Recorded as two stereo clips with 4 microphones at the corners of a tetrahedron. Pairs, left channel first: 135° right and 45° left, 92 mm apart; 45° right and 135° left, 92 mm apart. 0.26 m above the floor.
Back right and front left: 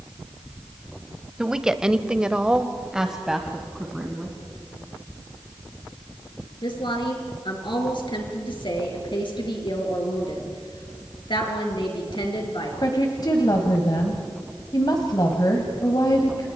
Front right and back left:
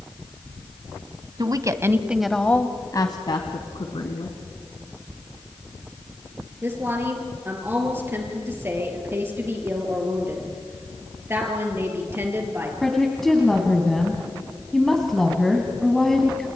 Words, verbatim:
Did we get anything at all? Asked Beth quiveringly. Miss Lonnie, I'm almost tempted to say it pays to be ill or wounded. That one may be tended by... Frederick did love her then. He must love her, or why had he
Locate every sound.
1.4 s a woman speaking: 125° left, 1.4 m; by 4.4 s 40° right, 2.5 m
6.6 s a woman speaking: 160° right, 5 m
12.8 s a woman speaking: 130° right, 2 m